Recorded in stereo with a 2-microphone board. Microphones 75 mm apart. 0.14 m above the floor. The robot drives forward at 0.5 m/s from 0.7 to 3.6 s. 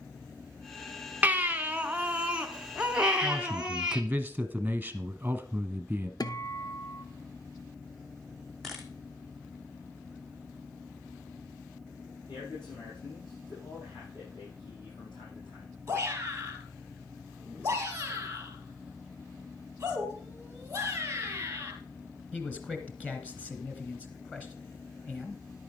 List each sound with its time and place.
1.2 s a baby crying: 20° right (ahead or behind), 1.0 m; by 4.0 s 10° right (ahead or behind), 1.7 m
3.2 s a man speaking: 20° right (ahead or behind), 1.1 m
6.2 s a guitar: 65° left (ahead or behind), 0.7 m
8.6 s a camera shutter: centre (ahead or behind), 1.9 m
12.3 s a man speaking: 75° left (ahead or behind), 7 m
15.9 s a shout: 30° right (ahead or behind), 3.5 m
22.3 s a man speaking: 20° left (ahead or behind), 1.6 m